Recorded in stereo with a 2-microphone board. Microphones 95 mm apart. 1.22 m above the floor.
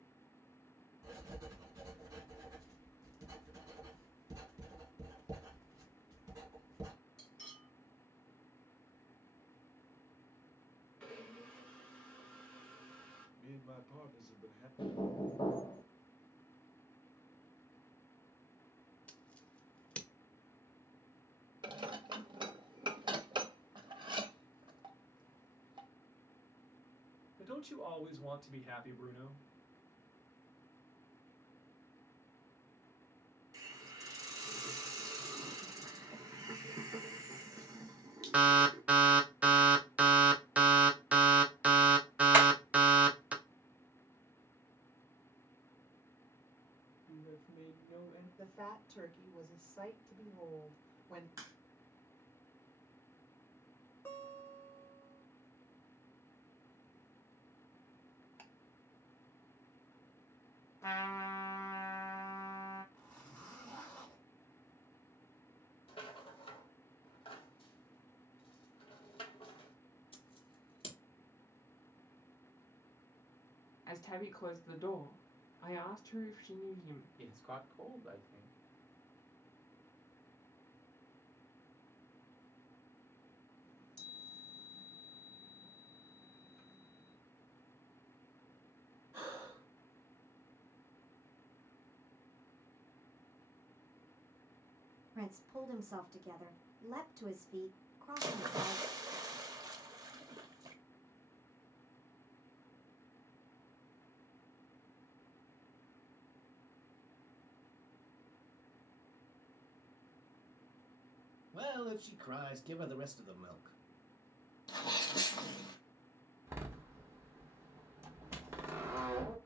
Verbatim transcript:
Me and my partners have been happy. But don't you always want to be happy, Bruno? The fat turkey was a sight to behold when... As Tabby closed the door, I asked her if she knew him. He has caught cold, I think. Prince pulled himself together, leapt to his feet, crossed himself. Well, if she cries, give her the rest of the milk.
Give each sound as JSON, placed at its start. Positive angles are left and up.
{"t": 1.0, "sound": "writing", "side_deg": -35, "distance_m": 1.8}
{"t": 7.2, "sound": "cutlery clinking", "side_deg": 5, "distance_m": 1.8}
{"t": 11.0, "sound": "a blender", "side_deg": 10, "distance_m": 1.2}
{"t": 13.4, "sound": "a man speaking", "side_deg": -5, "distance_m": 1.5}
{"t": 14.8, "sound": "knocking", "side_deg": 65, "distance_m": 0.7}
{"t": 19.1, "sound": "scissors", "side_deg": 10, "distance_m": 0.6}
{"t": 21.6, "sound": "dishes clattering", "side_deg": -55, "distance_m": 0.7}
{"t": 27.4, "sound": "a man speaking", "side_deg": 0, "distance_m": 2.0}
{"t": 33.5, "sound": "a hiss", "side_deg": -40, "distance_m": 0.8}
{"t": 38.3, "sound": "an alarm", "side_deg": -15, "distance_m": 0.8}
{"t": 42.3, "sound": "hammering", "side_deg": -20, "distance_m": 1.6}
{"t": 47.1, "sound": "a woman speaking", "side_deg": 85, "distance_m": 1.5}
{"t": 48.4, "sound": "a woman speaking", "side_deg": 10, "distance_m": 2.5}
{"t": 51.4, "sound": "a crack", "side_deg": -35, "distance_m": 1.6}
{"t": 54.0, "sound": "a guitar", "side_deg": 25, "distance_m": 0.8}
{"t": 58.4, "sound": "ticking", "side_deg": 20, "distance_m": 0.8}
{"t": 60.8, "sound": "a trumpet", "side_deg": 30, "distance_m": 0.7}
{"t": 62.9, "sound": "a zipper", "side_deg": 15, "distance_m": 3.0}
{"t": 65.9, "sound": "a rattle", "side_deg": 75, "distance_m": 1.0}
{"t": 70.1, "sound": "scissors", "side_deg": 75, "distance_m": 1.6}
{"t": 73.9, "sound": "a woman speaking", "side_deg": 40, "distance_m": 1.1}
{"t": 77.2, "sound": "a man speaking", "side_deg": -5, "distance_m": 1.8}
{"t": 83.6, "sound": "a chime", "side_deg": 5, "distance_m": 2.5}
{"t": 89.1, "sound": "breathing", "side_deg": -30, "distance_m": 1.9}
{"t": 95.2, "sound": "a woman speaking", "side_deg": -30, "distance_m": 1.4}
{"t": 98.2, "sound": "a splash", "side_deg": -40, "distance_m": 0.7}
{"t": 111.5, "sound": "a man speaking", "side_deg": -50, "distance_m": 0.9}
{"t": 114.7, "sound": "a sneeze", "side_deg": 50, "distance_m": 0.8}
{"t": 116.5, "sound": "a door slam", "side_deg": -30, "distance_m": 0.9}